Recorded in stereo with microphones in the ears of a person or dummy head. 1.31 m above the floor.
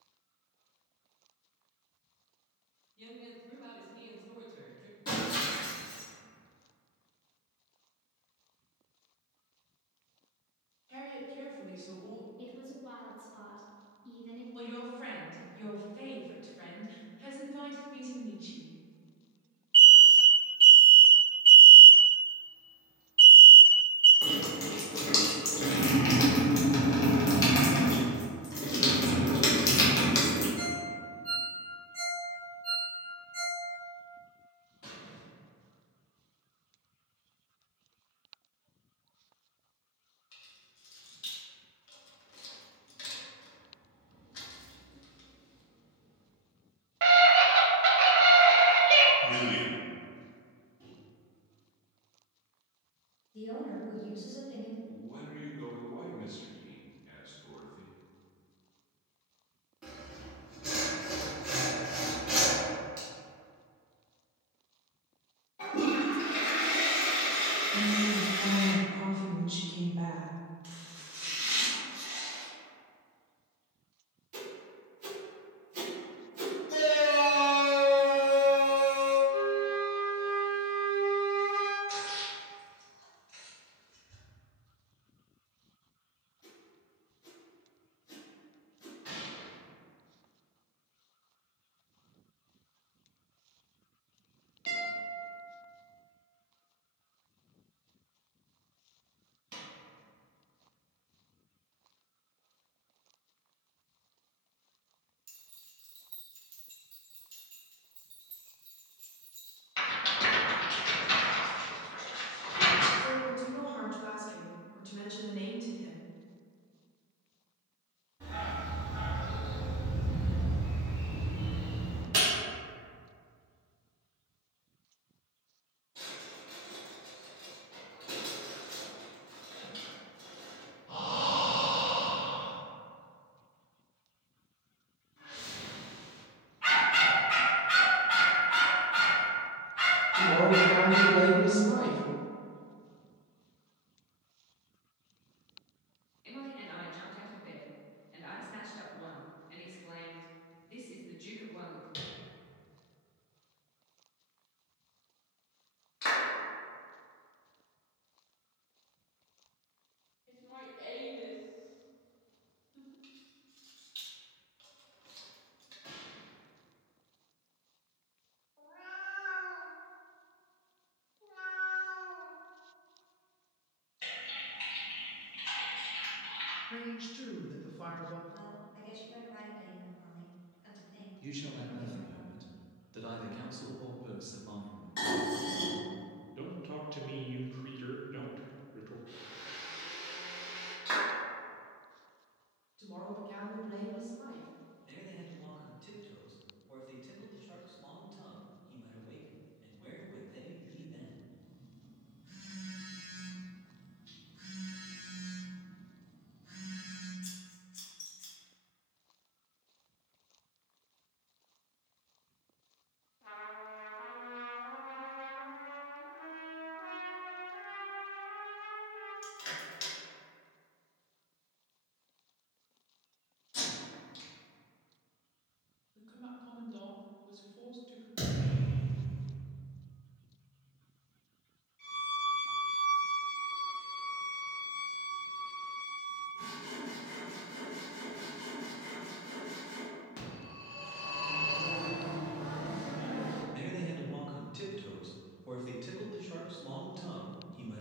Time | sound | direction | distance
3.0 | a man speaking | 5° left (ahead or behind) | 1.2 m
5.0 | breaking glass | 20° left (ahead or behind) | 0.9 m
10.9 | a woman speaking | 20° right (ahead or behind) | 1.3 m
12.4 | a woman speaking | centre (ahead or behind) | 1.7 m
14.5 | a woman speaking | 5° left (ahead or behind) | 1.5 m
19.7 | an alarm | 20° right (ahead or behind) | 0.8 m
24.2 | dripping | 20° left (ahead or behind) | 0.6 m
30.6 | a ringtone | 15° right (ahead or behind) | 1.6 m
34.8 | a squeak | 50° left (ahead or behind) | 1.2 m
40.3 | keys jangling | 70° left (ahead or behind) | 0.6 m
47.0 | a scream | 60° right (ahead or behind) | 0.5 m
49.2 | a man speaking | 35° left (ahead or behind) | 1.1 m
50.8 | a microwave | 15° right (ahead or behind) | 1.4 m
53.3 | a woman speaking | 30° left (ahead or behind) | 1.2 m
54.8 | a man speaking | 10° right (ahead or behind) | 1.3 m
59.8 | sawing | 5° right (ahead or behind) | 0.5 m
63.0 | a finger snap | 45° right (ahead or behind) | 0.9 m
65.6 | a toilet flushing | 40° left (ahead or behind) | 0.8 m
67.7 | a woman speaking | 25° right (ahead or behind) | 0.6 m
70.6 | chopping | 10° right (ahead or behind) | 0.8 m
74.3 | a whoosh | 40° right (ahead or behind) | 0.8 m
76.7 | a shout | 40° left (ahead or behind) | 1.2 m
79.3 | a flute | 10° right (ahead or behind) | 1.5 m
81.9 | a splash | 10° right (ahead or behind) | 1.5 m
86.4 | a whoosh | 20° left (ahead or behind) | 0.7 m
89.0 | a gunshot | 5° left (ahead or behind) | 1.5 m
94.7 | a guitar | 50° right (ahead or behind) | 1.3 m
99.5 | a pop | 55° right (ahead or behind) | 1.4 m
105.3 | keys jangling | 30° right (ahead or behind) | 0.7 m
109.8 | a rattle | 20° left (ahead or behind) | 1.2 m
113.0 | a woman speaking | 5° left (ahead or behind) | 1.6 m
118.2 | a dog barking | 15° right (ahead or behind) | 1.6 m
122.1 | breaking glass | 60° right (ahead or behind) | 0.9 m
126.0 | a drawer | 20° right (ahead or behind) | 1.5 m
130.9 | breathing | 20° left (ahead or behind) | 1.0 m
135.2 | a whoosh | 50° left (ahead or behind) | 0.7 m
136.6 | a dog barking | 5° left (ahead or behind) | 1.8 m
140.1 | a woman speaking | centre (ahead or behind) | 1.1 m
146.2 | a woman speaking | 5° left (ahead or behind) | 1.2 m
151.9 | tapping | 35° left (ahead or behind) | 0.9 m
156.0 | a clap | 55° left (ahead or behind) | 0.8 m
160.3 | laughter | 55° left (ahead or behind) | 1.1 m
163.0 | keys jangling | 20° right (ahead or behind) | 0.5 m
165.8 | a gunshot | 10° right (ahead or behind) | 1.1 m
168.6 | a cat meowing | 5° right (ahead or behind) | 0.9 m
174.0 | typing on a keyboard | 85° left | 1.3 m
176.7 | a man speaking | 5° left (ahead or behind) | 0.6 m
178.3 | a woman speaking | 45° left (ahead or behind) | 0.8 m
181.2 | a man speaking | 65° right (ahead or behind) | 0.6 m
185.0 | dishes clattering | 60° left (ahead or behind) | 1.1 m
186.4 | a man speaking | 50° right (ahead or behind) | 0.6 m
189.1 | a blender | 10° right (ahead or behind) | 0.6 m
190.8 | a clap | 10° right (ahead or behind) | 0.9 m
192.8 | a woman speaking | 10° left (ahead or behind) | 1.1 m
194.8 | a man speaking | centre (ahead or behind) | 1.6 m
201.4 | a phone buzzing | 10° right (ahead or behind) | 0.7 m
207.2 | scissors | 55° left (ahead or behind) | 0.6 m
213.2 | a trumpet | 55° left (ahead or behind) | 0.5 m
219.2 | crushing | 65° left (ahead or behind) | 0.9 m
223.5 | tape being pulled | 65° left (ahead or behind) | 0.8 m
225.9 | a woman speaking | 25° right (ahead or behind) | 0.6 m
228.2 | a thud | 20° right (ahead or behind) | 1.2 m
231.8 | a violin | 5° left (ahead or behind) | 1.5 m
236.4 | sawing | 50° left (ahead or behind) | 0.7 m
240.2 | a phone ringing | 55° left (ahead or behind) | 0.6 m
243.5 | a man speaking | centre (ahead or behind) | 0.5 m